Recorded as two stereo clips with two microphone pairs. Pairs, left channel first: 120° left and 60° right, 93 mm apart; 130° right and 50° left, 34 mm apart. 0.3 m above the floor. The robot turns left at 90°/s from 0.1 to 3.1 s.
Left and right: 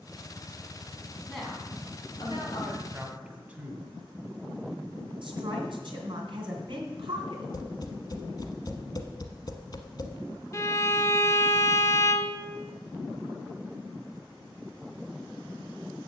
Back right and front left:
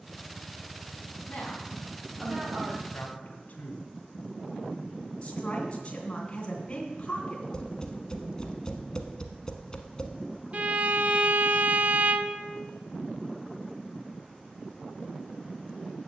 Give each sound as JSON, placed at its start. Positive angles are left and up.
{"t": 1.3, "sound": "a woman speaking", "azimuth_deg": -145, "distance_m": 3.0}
{"t": 2.9, "sound": "a man speaking", "azimuth_deg": -115, "distance_m": 1.9}
{"t": 5.2, "sound": "a woman speaking", "azimuth_deg": -75, "distance_m": 2.5}
{"t": 7.5, "sound": "tapping", "azimuth_deg": 165, "distance_m": 0.9}
{"t": 10.5, "sound": "a violin", "azimuth_deg": 75, "distance_m": 0.7}